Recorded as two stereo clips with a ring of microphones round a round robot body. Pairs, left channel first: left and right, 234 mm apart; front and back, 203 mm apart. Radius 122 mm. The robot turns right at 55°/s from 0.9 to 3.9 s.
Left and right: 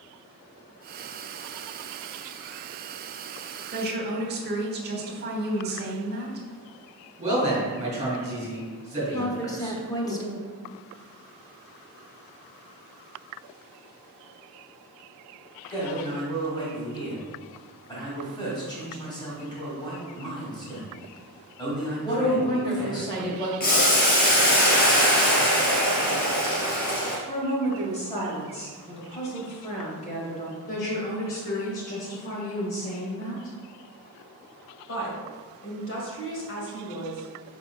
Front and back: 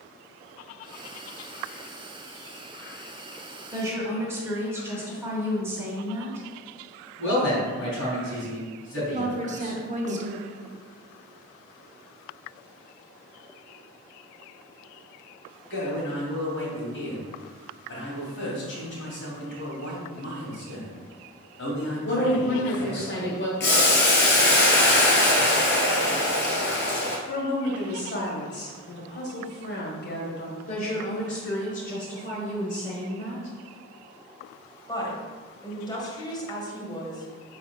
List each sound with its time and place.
3.7 s a woman speaking: 115° right, 1.4 m; by 6.5 s 105° right, 1.4 m
7.2 s a man speaking: 15° right, 2.5 m
9.1 s a woman speaking: 155° left, 1.2 m
15.7 s a man speaking: 20° left, 2.5 m
22.0 s a woman speaking: 20° left, 2.5 m
23.6 s boiling: 35° left, 1.8 m
27.3 s a woman speaking: 30° left, 1.8 m
30.7 s a woman speaking: 45° left, 1.5 m
34.9 s a woman speaking: 70° left, 2 m